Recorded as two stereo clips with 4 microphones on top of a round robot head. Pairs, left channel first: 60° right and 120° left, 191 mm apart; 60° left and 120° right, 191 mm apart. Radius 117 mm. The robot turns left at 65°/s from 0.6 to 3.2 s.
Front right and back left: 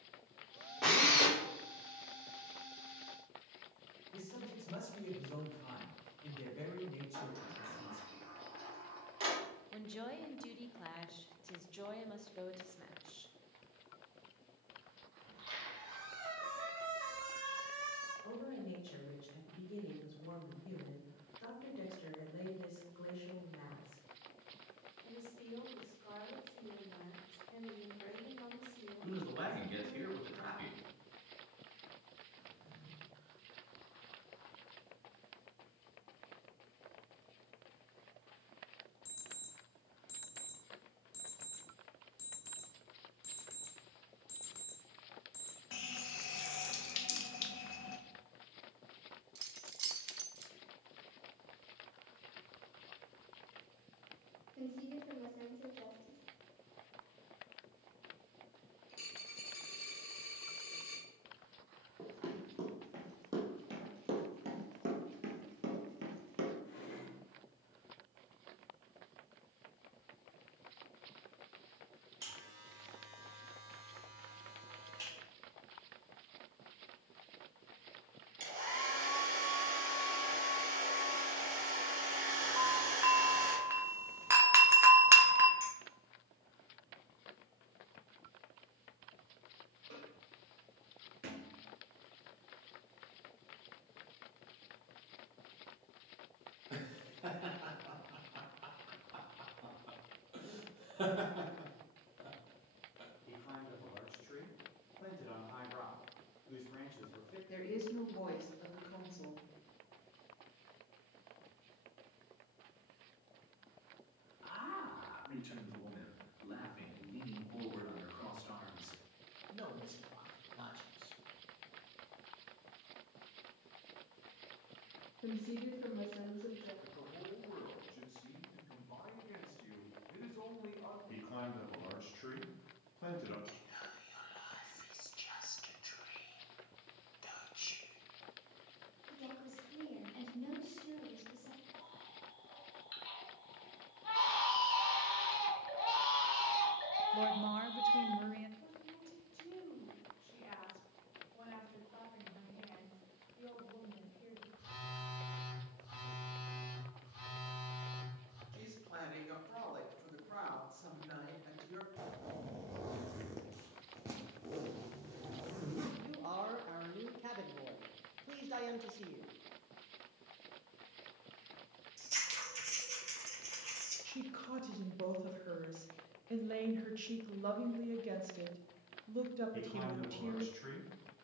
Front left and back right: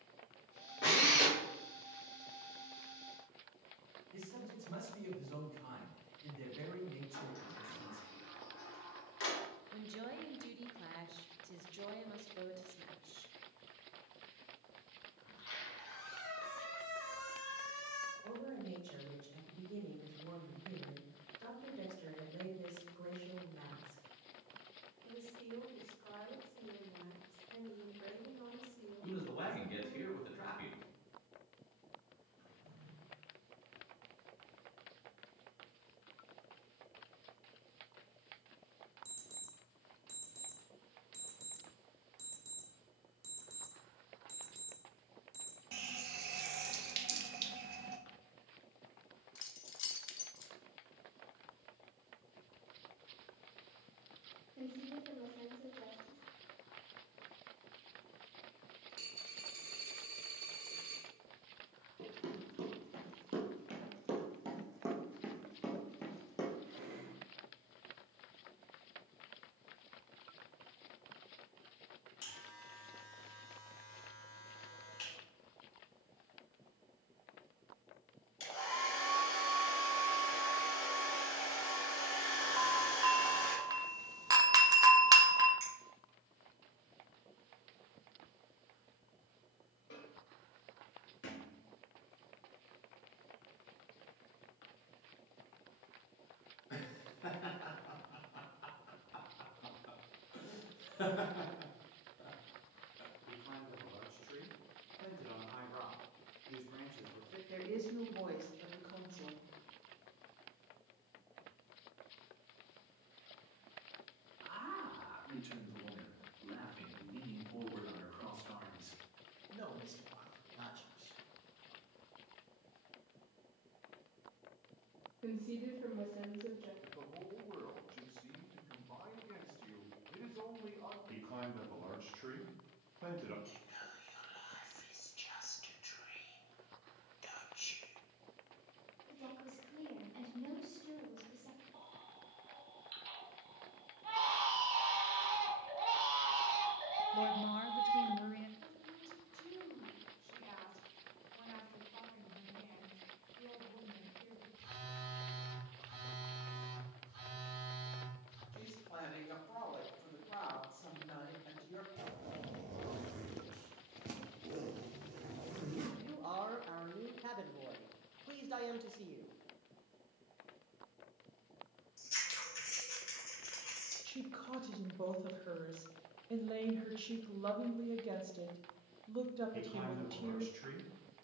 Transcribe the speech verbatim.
His subjects must be of his own kind, in their very nature and constancy. When joy and duty clash, 'tis joy must go to smash. Over a nature which at the beginning was warm and human, Doctor Dexter had laid this glacial mask. And the steel with scarlet seal marks, and the engraving on the seal. Soon as the wagon gets here with the trappings. Conceived from a sense of justice. We climbed up a large tree, planted on a high rock, whose branches were thick. There is no voice of the council. Ah, returned the woman, laughing and leaning forward on her crossed arms. No, Mister Bach, not yours. Conceded from a sense of justice. If the whole world should seem to combine against you, it is only un- He climbed up a large tree, planted on- You know your life is just a dream, don't you? The deck was clear, and no stir was beside. Lord Mar between Marie and... But what to do? She asked, when after clapping her hands, the old woman appeared with... She's planning a frolic for the crowd some night at your... You are our new cabin boy. Pleased I am to see you. She caught it in both of hers, and laying her cheek lovingly against it, looked up at him with tears. He climbed up a large tree,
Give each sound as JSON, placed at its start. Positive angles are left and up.
{"t": 0.8, "sound": "a drill", "azimuth_deg": 35, "distance_m": 3.5}
{"t": 4.1, "sound": "a man speaking", "azimuth_deg": -115, "distance_m": 4.0}
{"t": 7.1, "sound": "a sliding door", "azimuth_deg": 60, "distance_m": 2.0}
{"t": 9.7, "sound": "a woman speaking", "azimuth_deg": -145, "distance_m": 1.1}
{"t": 15.2, "sound": "a squeak", "azimuth_deg": 55, "distance_m": 2.5}
{"t": 18.2, "sound": "a woman speaking", "azimuth_deg": -85, "distance_m": 3.5}
{"t": 25.0, "sound": "a woman speaking", "azimuth_deg": -110, "distance_m": 4.0}
{"t": 29.0, "sound": "a man speaking", "azimuth_deg": 100, "distance_m": 2.5}
{"t": 32.4, "sound": "a drawer", "azimuth_deg": -140, "distance_m": 4.5}
{"t": 39.0, "sound": "an alarm clock", "azimuth_deg": -65, "distance_m": 2.0}
{"t": 45.7, "sound": "a running tap", "azimuth_deg": -80, "distance_m": 0.8}
{"t": 49.4, "sound": "keys jangling", "azimuth_deg": 85, "distance_m": 0.6}
{"t": 54.6, "sound": "a woman speaking", "azimuth_deg": 180, "distance_m": 1.8}
{"t": 58.9, "sound": "a dropped coin", "azimuth_deg": -90, "distance_m": 3.5}
{"t": 62.0, "sound": "running footsteps", "azimuth_deg": -155, "distance_m": 2.5}
{"t": 66.6, "sound": "a drawer", "azimuth_deg": -85, "distance_m": 2.0}
{"t": 72.2, "sound": "a buzzer", "azimuth_deg": 50, "distance_m": 2.5}
{"t": 78.4, "sound": "a hair dryer", "azimuth_deg": 75, "distance_m": 2.5}
{"t": 82.6, "sound": "a doorbell", "azimuth_deg": -175, "distance_m": 1.1}
{"t": 85.6, "sound": "a clink", "azimuth_deg": -120, "distance_m": 4.5}
{"t": 89.9, "sound": "a snare drum", "azimuth_deg": 90, "distance_m": 3.0}
{"t": 91.2, "sound": "a thud", "azimuth_deg": 85, "distance_m": 1.1}
{"t": 96.7, "sound": "laughter", "azimuth_deg": 65, "distance_m": 1.6}
{"t": 103.2, "sound": "a man speaking", "azimuth_deg": -115, "distance_m": 4.0}
{"t": 107.5, "sound": "a woman speaking", "azimuth_deg": -95, "distance_m": 2.0}
{"t": 114.4, "sound": "a man speaking", "azimuth_deg": -105, "distance_m": 4.5}
{"t": 119.5, "sound": "a man speaking", "azimuth_deg": -175, "distance_m": 1.4}
{"t": 125.2, "sound": "a woman speaking", "azimuth_deg": -70, "distance_m": 1.5}
{"t": 126.8, "sound": "a man speaking", "azimuth_deg": -55, "distance_m": 1.8}
{"t": 131.1, "sound": "a man speaking", "azimuth_deg": -80, "distance_m": 1.4}
{"t": 133.4, "sound": "whispering", "azimuth_deg": 5, "distance_m": 1.4}
{"t": 139.1, "sound": "a woman speaking", "azimuth_deg": -90, "distance_m": 3.0}
{"t": 141.7, "sound": "a baby crying", "azimuth_deg": -65, "distance_m": 2.5}
{"t": 147.1, "sound": "a woman speaking", "azimuth_deg": 90, "distance_m": 0.6}
{"t": 148.6, "sound": "a woman speaking", "azimuth_deg": -120, "distance_m": 4.0}
{"t": 154.6, "sound": "a phone buzzing", "azimuth_deg": -125, "distance_m": 4.5}
{"t": 158.5, "sound": "a woman speaking", "azimuth_deg": 115, "distance_m": 2.5}
{"t": 162.0, "sound": "a zipper", "azimuth_deg": -165, "distance_m": 0.7}
{"t": 166.0, "sound": "a man speaking", "azimuth_deg": 175, "distance_m": 1.0}
{"t": 172.0, "sound": "scissors", "azimuth_deg": 70, "distance_m": 2.0}
{"t": 174.1, "sound": "a woman speaking", "azimuth_deg": 170, "distance_m": 1.0}
{"t": 179.5, "sound": "a man speaking", "azimuth_deg": -85, "distance_m": 3.5}